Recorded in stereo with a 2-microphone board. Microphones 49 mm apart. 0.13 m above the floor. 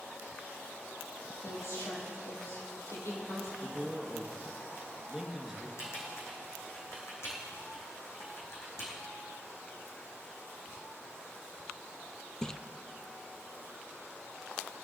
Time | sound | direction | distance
1.4 | a woman speaking | 70° left (ahead or behind) | 4.5 m
3.6 | a man speaking | 5° right (ahead or behind) | 1.9 m
5.8 | typing on a keyboard | 65° left (ahead or behind) | 4 m
12.4 | a splash | 10° left (ahead or behind) | 0.5 m